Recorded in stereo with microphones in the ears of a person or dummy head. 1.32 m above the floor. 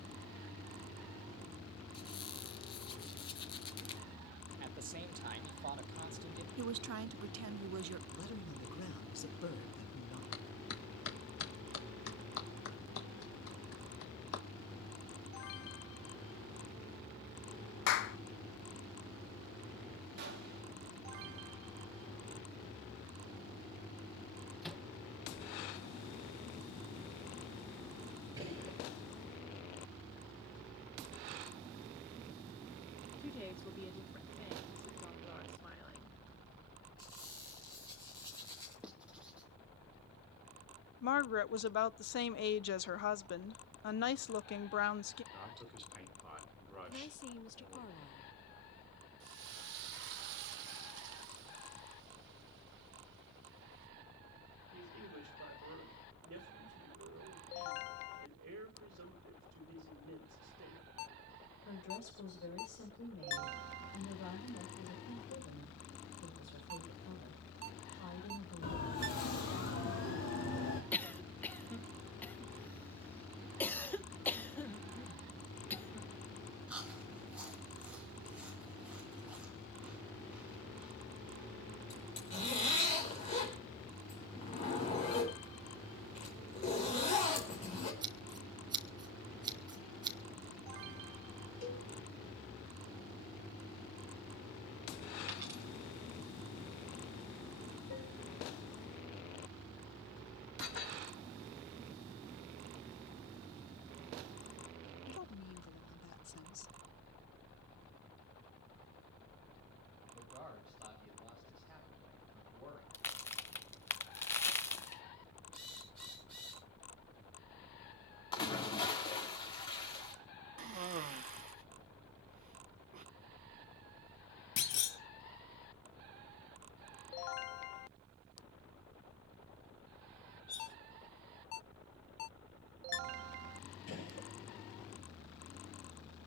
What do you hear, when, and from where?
1.9 s a squeak: 25° left (ahead or behind), 0.7 m
4.6 s a man speaking: 35° right (ahead or behind), 0.6 m
6.6 s a woman speaking: 75° right (ahead or behind), 0.5 m
8.1 s a man speaking: 80° left, 3 m
10.3 s a clap: 80° left, 2.5 m
17.9 s a clap: 60° left (ahead or behind), 0.9 m
20.2 s a gunshot: 55° right (ahead or behind), 3 m
24.6 s a microwave: 5° left (ahead or behind), 0.7 m
28.4 s a gunshot: 20° right (ahead or behind), 6 m
33.2 s a woman speaking: 10° left (ahead or behind), 1.3 m
37.0 s a squeak: 25° left (ahead or behind), 9 m
38.8 s writing: 5° right (ahead or behind), 1.3 m
41.0 s a woman speaking: 55° left (ahead or behind), 0.5 m
45.3 s a man speaking: centre (ahead or behind), 5 m
46.9 s a woman speaking: 45° left (ahead or behind), 0.7 m
49.2 s frying: 60° right (ahead or behind), 1.3 m
54.7 s a man speaking: 60° right (ahead or behind), 4.5 m
61.6 s a woman speaking: 65° left (ahead or behind), 5.5 m
68.6 s a siren: 45° left (ahead or behind), 4 m; by 70.8 s 75° left (ahead or behind), 4 m
70.9 s a cough: 10° left (ahead or behind), 0.8 m
76.7 s chewing: 5° right (ahead or behind), 2.5 m
81.9 s a zipper: 35° left (ahead or behind), 4.5 m
88.0 s scissors: 20° right (ahead or behind), 0.8 m
91.6 s a cowbell: 45° left (ahead or behind), 2.5 m
95.3 s a dropped coin: 15° right (ahead or behind), 5.5 m
97.9 s dishes clattering: 80° left, 4 m
100.6 s dishes clattering: 85° left, 6 m
105.1 s a woman speaking: 75° left (ahead or behind), 0.8 m
110.1 s a man speaking: 5° right (ahead or behind), 6 m
112.9 s a crack: 15° left (ahead or behind), 0.7 m
115.5 s a drill: 5° left (ahead or behind), 9.5 m
118.3 s a splash: 25° left (ahead or behind), 1.8 m
120.6 s a cough: 40° right (ahead or behind), 0.6 m
124.6 s a clunk: 55° left (ahead or behind), 1.8 m
130.5 s cutlery clinking: 45° left (ahead or behind), 2.5 m
133.9 s a gunshot: 70° left (ahead or behind), 5.5 m